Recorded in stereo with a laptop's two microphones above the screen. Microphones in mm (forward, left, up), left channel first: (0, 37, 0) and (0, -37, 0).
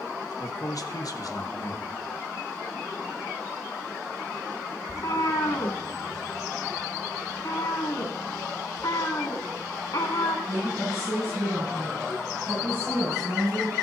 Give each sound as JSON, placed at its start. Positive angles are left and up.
{"t": 0.4, "sound": "a man speaking", "side_deg": 55, "distance_m": 1.3}
{"t": 4.9, "sound": "a cat meowing", "side_deg": 55, "distance_m": 1.4}
{"t": 10.5, "sound": "a woman speaking", "side_deg": -50, "distance_m": 7.0}